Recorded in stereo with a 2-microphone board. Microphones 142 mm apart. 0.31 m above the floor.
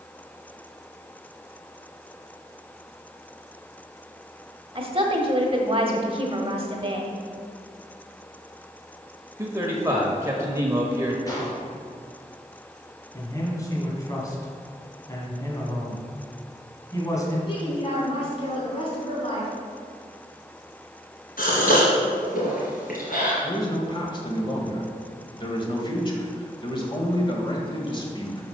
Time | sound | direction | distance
4.8 | a woman speaking | 40° right (ahead or behind) | 1.1 m
9.4 | a man speaking | 20° right (ahead or behind) | 1.1 m
11.3 | an explosion | 20° left (ahead or behind) | 3.5 m
13.1 | a man speaking | 25° left (ahead or behind) | 2 m
17.5 | a woman speaking | 40° left (ahead or behind) | 3 m
21.4 | a gasp | 80° left | 3.5 m
23.4 | a man speaking | 35° left (ahead or behind) | 1.4 m